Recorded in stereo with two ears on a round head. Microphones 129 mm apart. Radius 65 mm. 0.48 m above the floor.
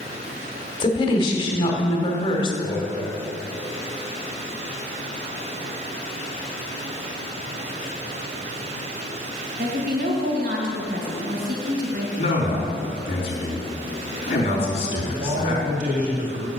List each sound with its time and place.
0.8 s a woman speaking: 35° left (ahead or behind), 1.6 m
2.6 s a man speaking: 40° right (ahead or behind), 4.5 m
9.6 s a woman speaking: 70° right (ahead or behind), 3 m
12.2 s a man speaking: 45° left (ahead or behind), 4.5 m
15.0 s a man speaking: 55° right (ahead or behind), 3.5 m